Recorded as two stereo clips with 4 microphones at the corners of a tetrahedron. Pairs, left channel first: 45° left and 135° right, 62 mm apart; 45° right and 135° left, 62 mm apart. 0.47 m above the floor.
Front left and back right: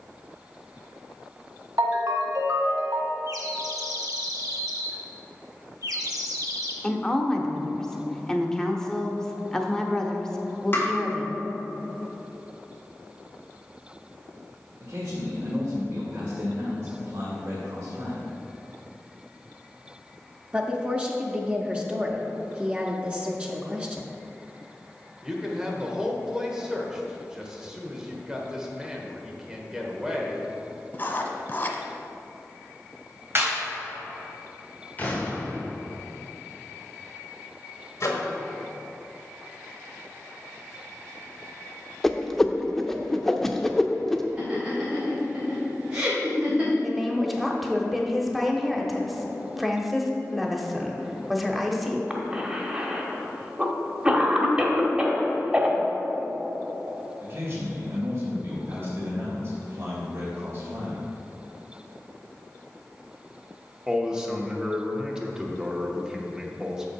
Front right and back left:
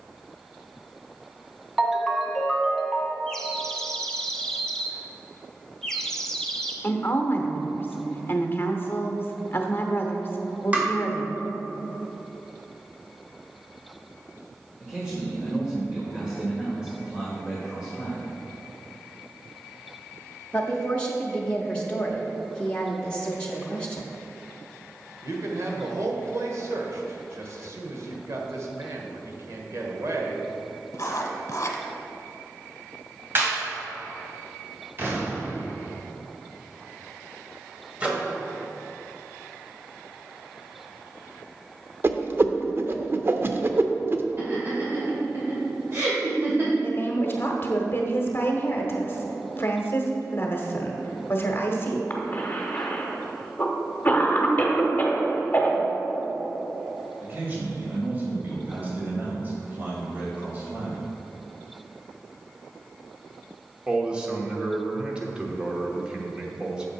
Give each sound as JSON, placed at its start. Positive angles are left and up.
{"t": 1.8, "sound": "a ringtone", "azimuth_deg": -135, "distance_m": 1.2}
{"t": 3.3, "sound": "a bird", "azimuth_deg": -125, "distance_m": 0.8}
{"t": 6.8, "sound": "a woman speaking", "azimuth_deg": -30, "distance_m": 0.8}
{"t": 10.7, "sound": "tapping", "azimuth_deg": 75, "distance_m": 1.9}
{"t": 14.8, "sound": "a man speaking", "azimuth_deg": -155, "distance_m": 1.5}
{"t": 20.5, "sound": "a woman speaking", "azimuth_deg": -95, "distance_m": 0.8}
{"t": 25.2, "sound": "a man speaking", "azimuth_deg": 150, "distance_m": 1.3}
{"t": 30.9, "sound": "writing", "azimuth_deg": -10, "distance_m": 0.9}
{"t": 33.4, "sound": "a clap", "azimuth_deg": 180, "distance_m": 2.5}
{"t": 35.0, "sound": "an explosion", "azimuth_deg": 95, "distance_m": 1.8}
{"t": 38.0, "sound": "a microwave", "azimuth_deg": 70, "distance_m": 1.3}
{"t": 42.0, "sound": "a whoosh", "azimuth_deg": 125, "distance_m": 0.5}
{"t": 44.4, "sound": "laughter", "azimuth_deg": 155, "distance_m": 2.0}
{"t": 46.8, "sound": "a woman speaking", "azimuth_deg": -45, "distance_m": 1.0}
{"t": 52.1, "sound": "a cough", "azimuth_deg": -75, "distance_m": 1.2}
{"t": 57.2, "sound": "a man speaking", "azimuth_deg": -170, "distance_m": 2.5}
{"t": 63.9, "sound": "a man speaking", "azimuth_deg": 165, "distance_m": 0.9}